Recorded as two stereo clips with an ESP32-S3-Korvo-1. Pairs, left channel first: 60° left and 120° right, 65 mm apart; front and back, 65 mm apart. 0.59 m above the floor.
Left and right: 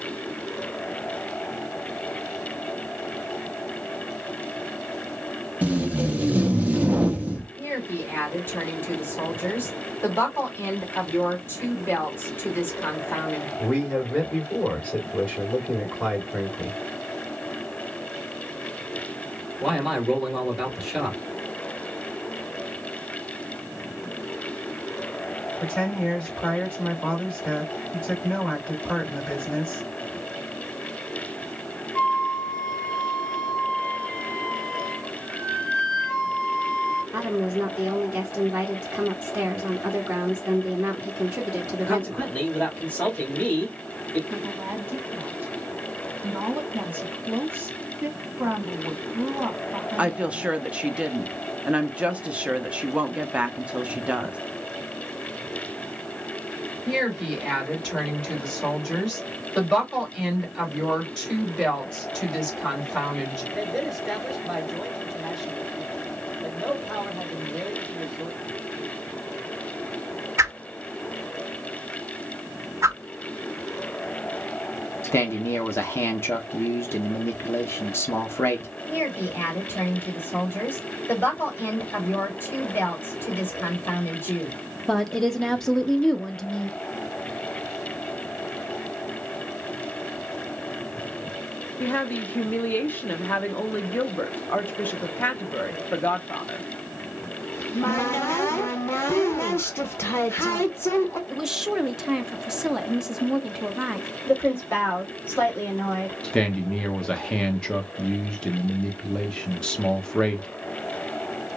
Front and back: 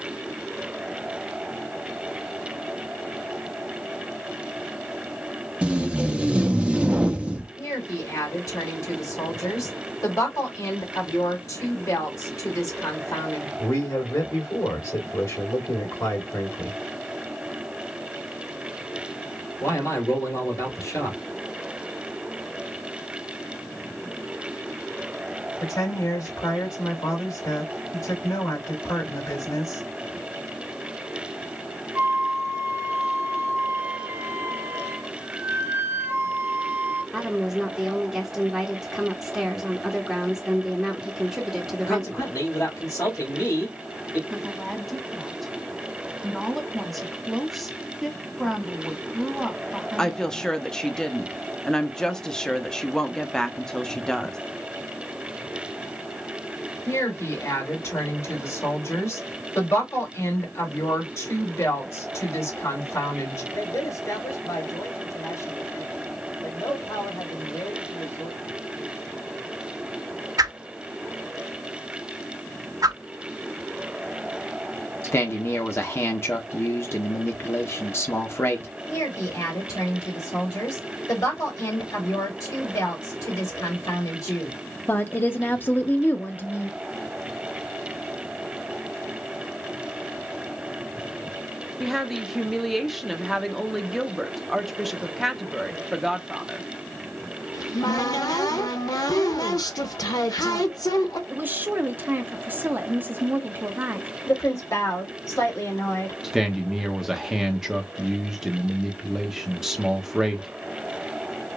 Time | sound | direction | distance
5.6 | tape being pulled | 140° right | 0.6 m
7.6 | a woman speaking | 5° left | 2.5 m
13.6 | a man speaking | 10° right | 2.5 m
19.6 | a man speaking | 30° right | 3 m
25.6 | a woman speaking | 10° right | 2.5 m
31.9 | a flute | 130° left | 1.2 m
37.1 | a woman speaking | 105° right | 1.1 m
41.9 | a man speaking | 5° right | 1.9 m
44.3 | a woman speaking | 90° right | 1.3 m
50.0 | a woman speaking | 70° right | 0.6 m
56.9 | a woman speaking | 20° right | 2.5 m
63.5 | a man speaking | 30° right | 2.5 m
70.4 | a whoosh | 160° right | 0.6 m
75.0 | a man speaking | 25° left | 0.8 m
78.9 | a woman speaking | 10° left | 3 m
84.9 | a woman speaking | 15° right | 0.7 m
91.8 | a woman speaking | 90° left | 0.7 m
97.5 | a cupboard door | 10° left | 0.6 m
101.3 | a woman speaking | 170° left | 0.6 m
104.2 | a woman speaking | 15° left | 2.5 m
106.2 | a man speaking | 110° left | 0.6 m